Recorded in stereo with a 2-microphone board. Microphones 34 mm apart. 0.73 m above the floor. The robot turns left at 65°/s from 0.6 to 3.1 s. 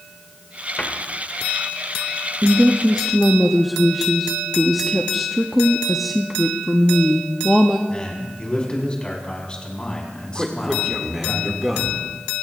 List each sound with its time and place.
0.8 s a cupboard door: 50° left (ahead or behind), 2.5 m; by 0.9 s 40° left (ahead or behind), 2.5 m
2.4 s a woman speaking: 130° right, 1.0 m; by 7.8 s 175° right, 1.0 m
7.9 s a man speaking: 25° left (ahead or behind), 5.5 m
10.3 s a man speaking: 15° right (ahead or behind), 2.5 m